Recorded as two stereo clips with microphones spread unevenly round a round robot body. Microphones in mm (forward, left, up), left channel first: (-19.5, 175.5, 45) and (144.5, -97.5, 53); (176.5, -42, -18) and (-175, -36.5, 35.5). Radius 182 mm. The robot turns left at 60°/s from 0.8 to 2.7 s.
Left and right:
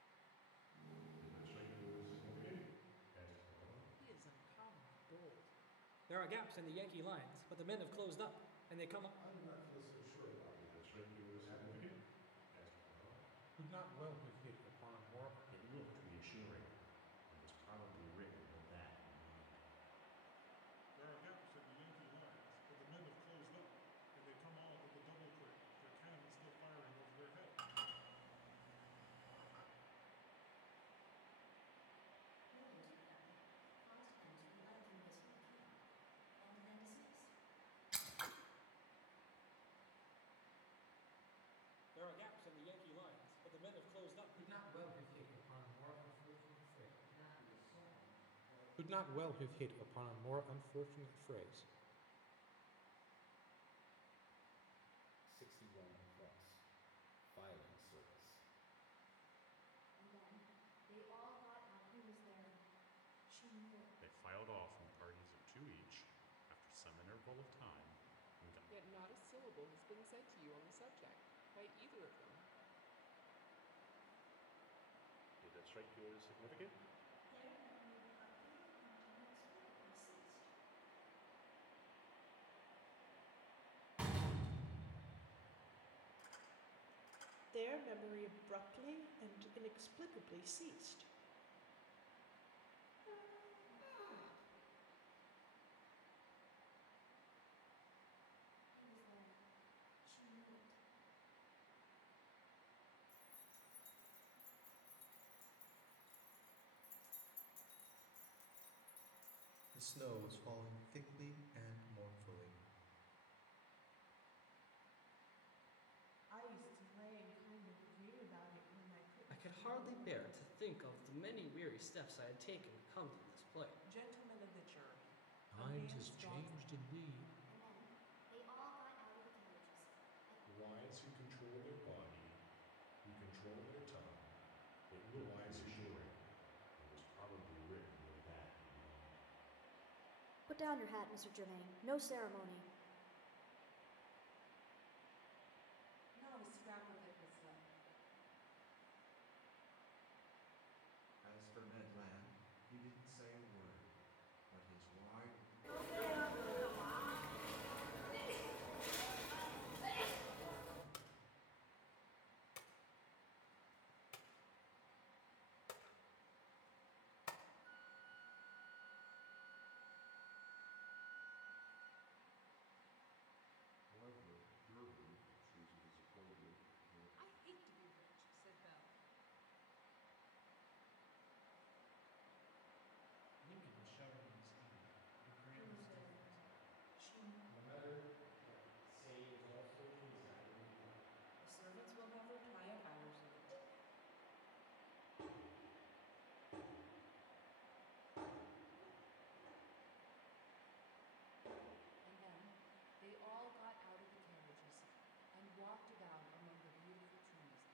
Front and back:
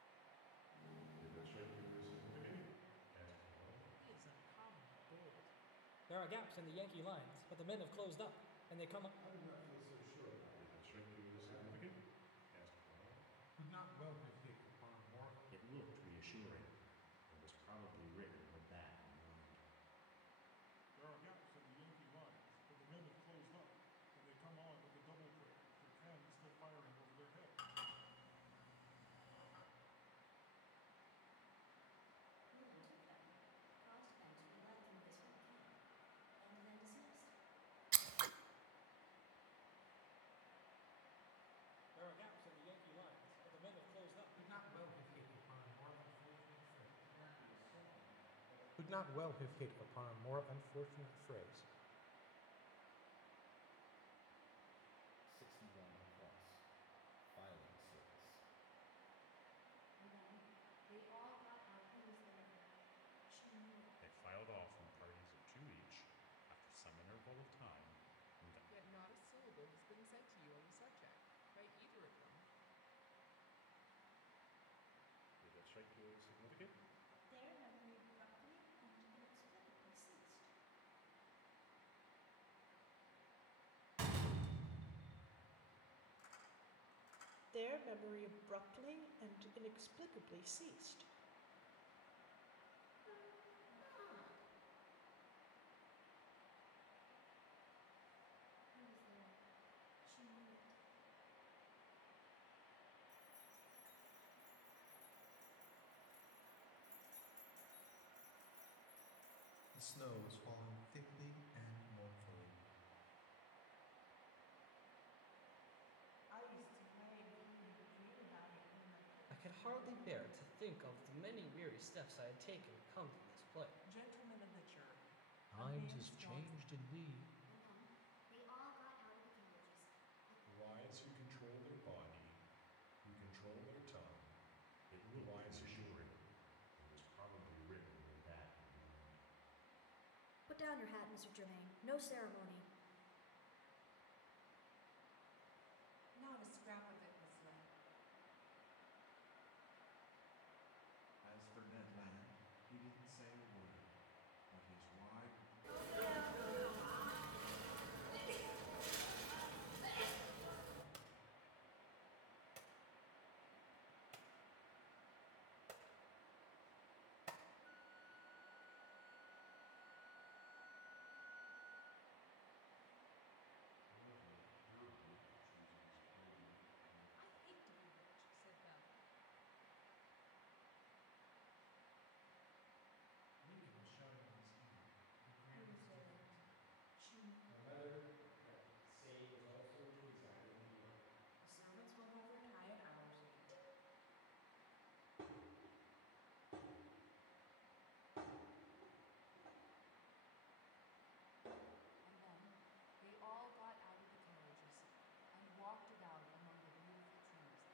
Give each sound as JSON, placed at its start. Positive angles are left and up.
{"t": 1.2, "sound": "a man speaking", "azimuth_deg": -90, "distance_m": 4.5}
{"t": 4.0, "sound": "a woman speaking", "azimuth_deg": 145, "distance_m": 1.0}
{"t": 6.1, "sound": "a man speaking", "azimuth_deg": -40, "distance_m": 1.0}
{"t": 9.2, "sound": "a man speaking", "azimuth_deg": 120, "distance_m": 6.5}
{"t": 10.6, "sound": "a man speaking", "azimuth_deg": -120, "distance_m": 7.5}
{"t": 13.6, "sound": "a man speaking", "azimuth_deg": 15, "distance_m": 1.6}
{"t": 15.5, "sound": "a man speaking", "azimuth_deg": -115, "distance_m": 3.5}
{"t": 21.0, "sound": "a man speaking", "azimuth_deg": 80, "distance_m": 2.0}
{"t": 27.6, "sound": "dishes clattering", "azimuth_deg": -30, "distance_m": 3.0}
{"t": 32.5, "sound": "a woman speaking", "azimuth_deg": 155, "distance_m": 5.0}
{"t": 37.9, "sound": "scissors", "azimuth_deg": -145, "distance_m": 0.6}
{"t": 42.0, "sound": "a man speaking", "azimuth_deg": 60, "distance_m": 1.8}
{"t": 44.4, "sound": "a man speaking", "azimuth_deg": -15, "distance_m": 3.5}
{"t": 47.0, "sound": "a man speaking", "azimuth_deg": 165, "distance_m": 6.0}
{"t": 48.8, "sound": "a man speaking", "azimuth_deg": -30, "distance_m": 0.9}
{"t": 55.3, "sound": "a man speaking", "azimuth_deg": 65, "distance_m": 1.5}
{"t": 60.0, "sound": "a woman speaking", "azimuth_deg": -130, "distance_m": 4.5}
{"t": 61.9, "sound": "a woman speaking", "azimuth_deg": 0, "distance_m": 3.0}
{"t": 64.0, "sound": "a man speaking", "azimuth_deg": -35, "distance_m": 1.1}
{"t": 68.7, "sound": "a woman speaking", "azimuth_deg": 5, "distance_m": 1.0}
{"t": 75.4, "sound": "a man speaking", "azimuth_deg": 25, "distance_m": 1.3}
{"t": 77.3, "sound": "a woman speaking", "azimuth_deg": -110, "distance_m": 7.0}
{"t": 84.0, "sound": "a door slam", "azimuth_deg": -145, "distance_m": 1.7}
{"t": 86.2, "sound": "tapping", "azimuth_deg": 55, "distance_m": 8.0}
{"t": 87.5, "sound": "a woman speaking", "azimuth_deg": -110, "distance_m": 1.0}
{"t": 93.0, "sound": "a squeak", "azimuth_deg": 60, "distance_m": 1.8}
{"t": 98.7, "sound": "a woman speaking", "azimuth_deg": 125, "distance_m": 3.0}
{"t": 103.1, "sound": "keys jangling", "azimuth_deg": 90, "distance_m": 4.0}
{"t": 109.7, "sound": "a man speaking", "azimuth_deg": -15, "distance_m": 1.8}
{"t": 116.3, "sound": "a woman speaking", "azimuth_deg": 15, "distance_m": 7.5}
{"t": 119.3, "sound": "a man speaking", "azimuth_deg": 120, "distance_m": 1.0}
{"t": 123.8, "sound": "a woman speaking", "azimuth_deg": -30, "distance_m": 1.9}
{"t": 125.5, "sound": "a man speaking", "azimuth_deg": -85, "distance_m": 1.1}
{"t": 127.5, "sound": "a woman speaking", "azimuth_deg": -50, "distance_m": 3.5}
{"t": 130.5, "sound": "a man speaking", "azimuth_deg": 155, "distance_m": 2.0}
{"t": 134.9, "sound": "a man speaking", "azimuth_deg": -175, "distance_m": 2.0}
{"t": 140.5, "sound": "a woman speaking", "azimuth_deg": 15, "distance_m": 1.0}
{"t": 146.2, "sound": "a woman speaking", "azimuth_deg": -135, "distance_m": 3.0}
{"t": 151.2, "sound": "a man speaking", "azimuth_deg": -30, "distance_m": 2.0}
{"t": 155.6, "sound": "a sneeze", "azimuth_deg": -160, "distance_m": 1.5}
{"t": 160.9, "sound": "hammering", "azimuth_deg": 105, "distance_m": 1.1}
{"t": 167.6, "sound": "a flute", "azimuth_deg": -85, "distance_m": 4.0}
{"t": 173.9, "sound": "a man speaking", "azimuth_deg": 30, "distance_m": 5.5}
{"t": 177.2, "sound": "a woman speaking", "azimuth_deg": -35, "distance_m": 1.6}
{"t": 183.4, "sound": "a man speaking", "azimuth_deg": 65, "distance_m": 7.5}
{"t": 185.5, "sound": "a woman speaking", "azimuth_deg": 115, "distance_m": 2.5}
{"t": 187.5, "sound": "a man speaking", "azimuth_deg": 165, "distance_m": 8.5}
{"t": 191.4, "sound": "a woman speaking", "azimuth_deg": 50, "distance_m": 4.5}
{"t": 193.5, "sound": "a cowbell", "azimuth_deg": -125, "distance_m": 3.0}
{"t": 195.2, "sound": "dishes clattering", "azimuth_deg": -125, "distance_m": 7.0}
{"t": 202.1, "sound": "a woman speaking", "azimuth_deg": 0, "distance_m": 1.8}